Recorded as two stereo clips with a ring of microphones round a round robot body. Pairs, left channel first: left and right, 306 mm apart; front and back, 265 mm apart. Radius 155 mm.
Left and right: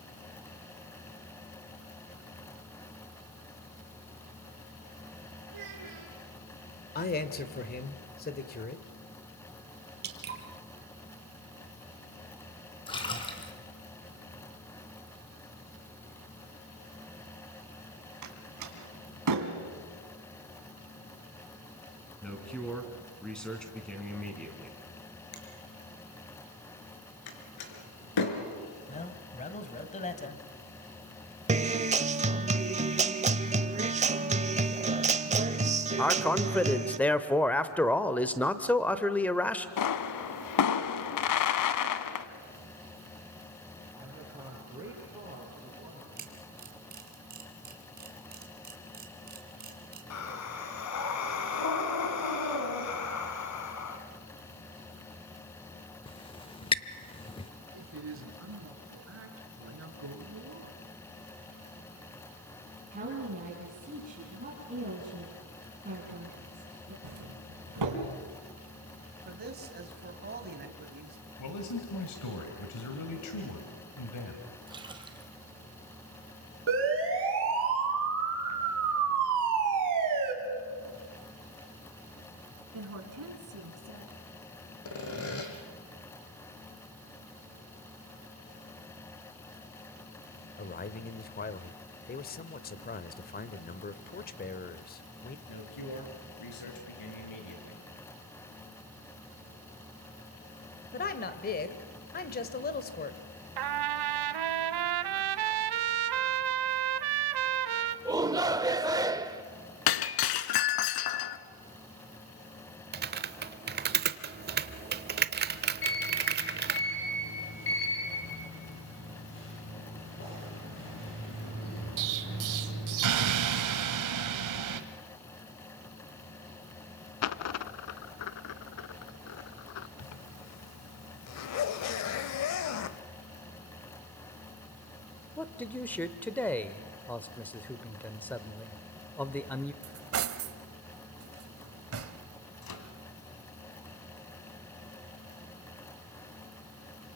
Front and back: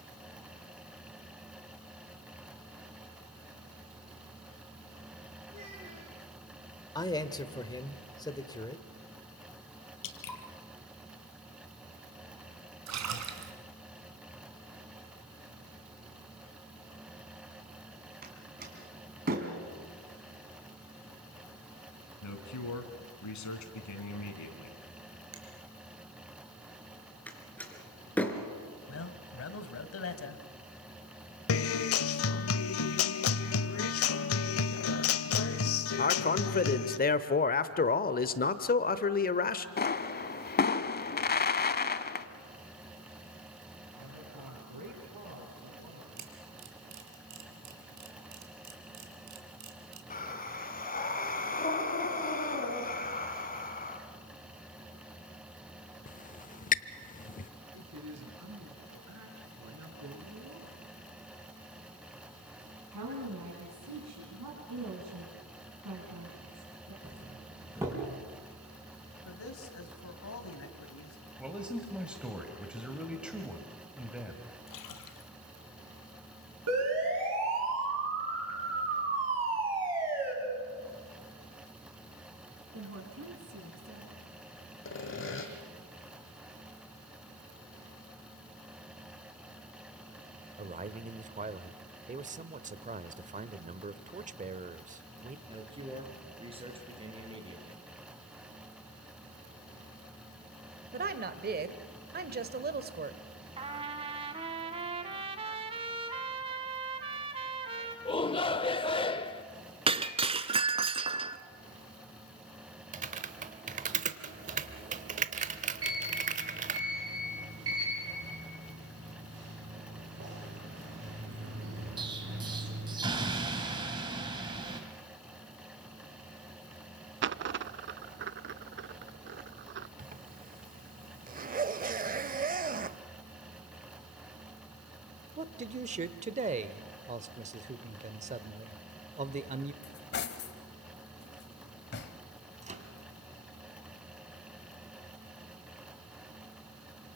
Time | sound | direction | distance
5.5 | a child speaking | 110° right | 4 m
7.0 | a man speaking | 60° left | 1.5 m
10.0 | dripping | 30° right | 2.5 m
12.9 | a splash | 165° left | 3 m
18.2 | a door slam | 120° right | 2.5 m
22.2 | a man speaking | 5° left | 3.5 m
25.3 | a finger snap | 145° left | 5 m
27.3 | a door slam | 85° left | 3.5 m
28.9 | a man speaking | 25° left | 1.8 m
31.5 | a guitar | 25° right | 0.9 m
36.0 | a man speaking | 10° left | 1.0 m
39.8 | a pop | 55° left | 1.1 m
43.9 | a man speaking | 170° right | 7.5 m
46.2 | a camera shutter | 150° right | 2.5 m
50.1 | breathing | 55° left | 2.5 m
56.1 | a squeak | 30° left | 0.8 m
57.7 | a woman speaking | 140° right | 4 m
62.9 | a woman speaking | 155° right | 4.5 m
67.0 | a doorbell | 100° right | 4.5 m
69.2 | a man speaking | 35° right | 2.5 m
71.4 | a man speaking | 95° left | 2.5 m
74.7 | a splash | 15° right | 2 m
76.7 | a siren | 140° right | 6.5 m
82.7 | a woman speaking | 130° right | 3.5 m
84.8 | sawing | 45° left | 3.5 m
90.6 | a man speaking | 135° left | 1.0 m
95.5 | a man speaking | 110° left | 5 m
100.9 | a woman speaking | 140° left | 1.6 m
103.6 | a trumpet | 105° right | 0.9 m
108.0 | a shout | 30° right | 0.8 m
109.9 | breaking glass | 110° left | 1.0 m
112.9 | typing on a keyboard | 130° right | 0.9 m
115.8 | a sliding door | 145° left | 8 m
122.0 | an explosion | 105° right | 1.4 m
127.2 | a dropped coin | 130° left | 0.5 m
130.0 | a zipper | 125° left | 0.8 m
135.4 | a man speaking | 170° left | 0.9 m
139.8 | cutlery clinking | 50° right | 1.1 m
142.6 | a microwave | 115° left | 2.5 m